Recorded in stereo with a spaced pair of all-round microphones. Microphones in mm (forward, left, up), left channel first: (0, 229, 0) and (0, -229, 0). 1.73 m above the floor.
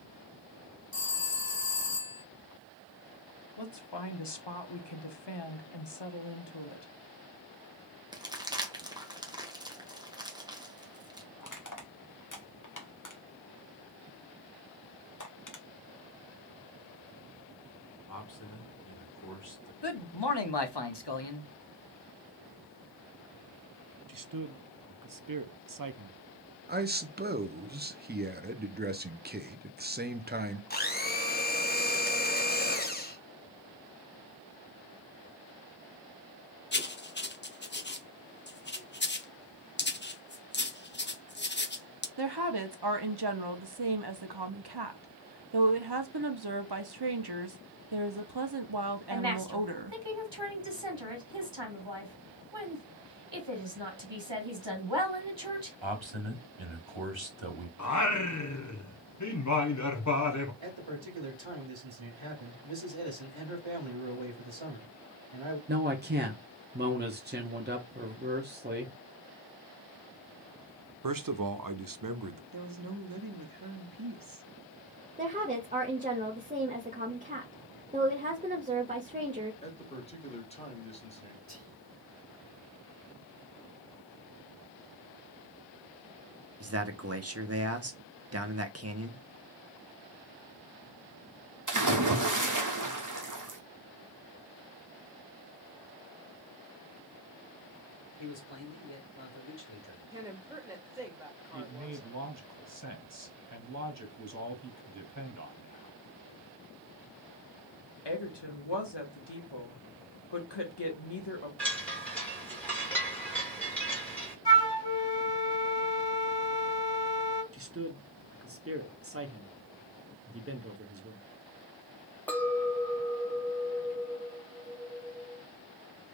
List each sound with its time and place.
0.9 s a phone ringing: 45° left (ahead or behind), 1.2 m
3.6 s a woman speaking: 60° left (ahead or behind), 0.9 m
8.1 s crumpling: 10° right (ahead or behind), 0.9 m
11.4 s crushing: 40° left (ahead or behind), 1.0 m
18.1 s a man speaking: 40° left (ahead or behind), 1.5 m
19.8 s a man speaking: 60° left (ahead or behind), 1.0 m
24.1 s a man speaking: 45° right (ahead or behind), 0.5 m
26.7 s a man speaking: 20° right (ahead or behind), 0.6 m
30.7 s a blender: 20° left (ahead or behind), 0.8 m
36.7 s writing: 25° left (ahead or behind), 0.6 m
42.2 s a woman speaking: 55° right (ahead or behind), 0.8 m
49.1 s a woman speaking: 65° right (ahead or behind), 1.9 m
55.8 s a man speaking: 80° right, 1.5 m
57.8 s singing: 40° left (ahead or behind), 0.9 m
60.6 s a man speaking: 75° right (ahead or behind), 1.4 m
65.7 s a man speaking: 20° right (ahead or behind), 0.7 m
71.0 s a man speaking: 45° right (ahead or behind), 0.6 m
72.5 s a woman speaking: 45° right (ahead or behind), 0.8 m
75.2 s a woman speaking: 15° right (ahead or behind), 0.9 m
79.6 s a man speaking: 15° left (ahead or behind), 1.5 m
81.5 s whispering: 80° left, 1.8 m
86.6 s a man speaking: 30° right (ahead or behind), 0.8 m
91.7 s a splash: 40° right (ahead or behind), 1.0 m
98.2 s a man speaking: 70° left (ahead or behind), 1.9 m
100.1 s a woman speaking: 5° right (ahead or behind), 1.5 m
101.5 s a man speaking: 35° right (ahead or behind), 1.3 m
108.0 s a woman speaking: 60° left (ahead or behind), 1.6 m
111.6 s a chime: 5° left (ahead or behind), 1.8 m
114.5 s a flute: 55° left (ahead or behind), 2.5 m
117.5 s a man speaking: 30° right (ahead or behind), 1.0 m
122.3 s a clink: 5° left (ahead or behind), 0.7 m